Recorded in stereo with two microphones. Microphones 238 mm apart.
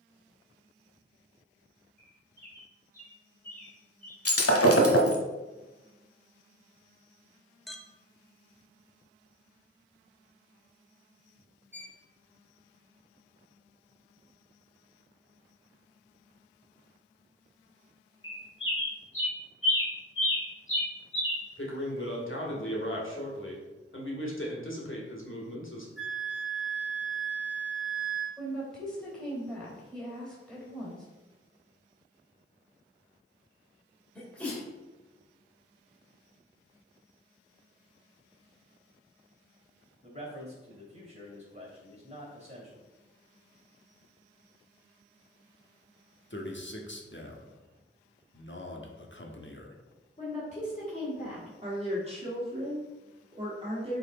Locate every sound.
2.0 s a bird: 40° left (ahead or behind), 2 m
4.2 s breaking glass: 75° left (ahead or behind), 1.1 m
7.7 s a clink: centre (ahead or behind), 0.7 m
11.7 s a violin: 50° right (ahead or behind), 1.4 m
18.2 s a bird: 55° left (ahead or behind), 2.5 m
21.6 s a man speaking: 55° left (ahead or behind), 2 m
26.0 s a flute: 50° left (ahead or behind), 3.5 m
28.4 s a woman speaking: 5° left (ahead or behind), 3 m
34.1 s a sneeze: 5° left (ahead or behind), 2.5 m
40.0 s a man speaking: 25° right (ahead or behind), 3 m
46.3 s a man speaking: 50° left (ahead or behind), 1.2 m
50.2 s a woman speaking: 30° left (ahead or behind), 2 m
51.6 s a woman speaking: 25° right (ahead or behind), 1.5 m